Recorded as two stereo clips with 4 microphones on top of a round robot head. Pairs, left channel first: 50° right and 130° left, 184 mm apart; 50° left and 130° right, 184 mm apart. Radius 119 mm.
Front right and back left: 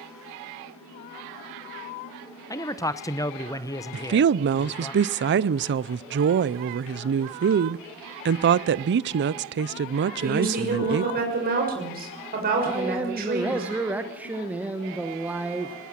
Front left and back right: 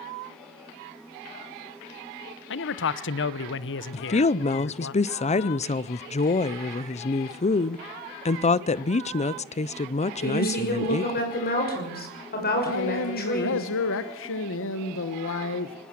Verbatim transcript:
I never talks to nobody when he isn't here. Field Mouse was beside himself with joy over his new food, and thought that beech nuts tasted much nicer than acorns. You see him look up at the mountains, about him at the trees. Resurrection and the life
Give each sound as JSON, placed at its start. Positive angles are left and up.
{"t": 2.5, "sound": "a man speaking", "azimuth_deg": 25, "distance_m": 0.7}
{"t": 3.9, "sound": "a woman speaking", "azimuth_deg": 105, "distance_m": 0.6}
{"t": 10.2, "sound": "a woman speaking", "azimuth_deg": 90, "distance_m": 6.5}
{"t": 12.7, "sound": "a man speaking", "azimuth_deg": 50, "distance_m": 1.2}